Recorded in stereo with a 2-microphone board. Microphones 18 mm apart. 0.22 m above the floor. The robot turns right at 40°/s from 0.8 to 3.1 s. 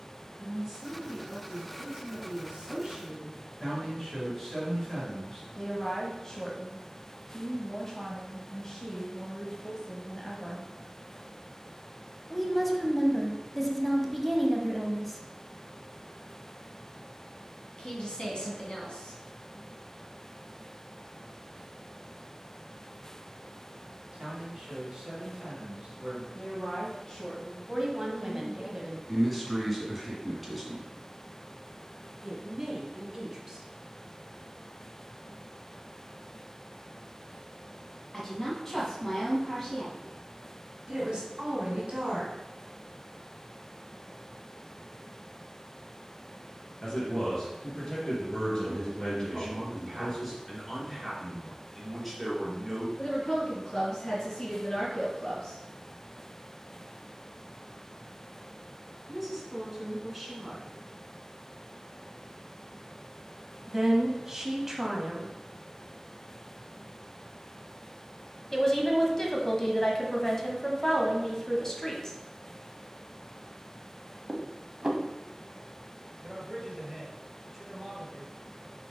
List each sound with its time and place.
0.4 s a woman speaking: 160° right, 2.0 m; by 3.5 s 65° right, 2.0 m
3.6 s a man speaking: 10° left (ahead or behind), 3.5 m
5.5 s a woman speaking: 20° left (ahead or behind), 1.0 m
12.3 s a woman speaking: 5° left (ahead or behind), 1.0 m
17.8 s a woman speaking: 50° left (ahead or behind), 2 m
24.1 s a man speaking: 45° right (ahead or behind), 2.5 m
26.3 s a woman speaking: 30° left (ahead or behind), 1.5 m
27.7 s a woman speaking: 20° right (ahead or behind), 1.2 m
29.1 s a man speaking: centre (ahead or behind), 2 m
32.2 s a woman speaking: 15° right (ahead or behind), 1.7 m
38.1 s a woman speaking: 10° left (ahead or behind), 1.4 m
40.9 s a woman speaking: 50° right (ahead or behind), 3 m
46.8 s a man speaking: 25° left (ahead or behind), 3 m
49.3 s a man speaking: centre (ahead or behind), 3 m
53.0 s a woman speaking: 20° left (ahead or behind), 2 m
59.1 s a woman speaking: centre (ahead or behind), 2 m
63.7 s a woman speaking: 20° right (ahead or behind), 1.2 m
68.5 s a woman speaking: 25° left (ahead or behind), 1.3 m
74.3 s dishes clattering: 35° right (ahead or behind), 0.9 m
76.2 s a man speaking: 5° right (ahead or behind), 3.5 m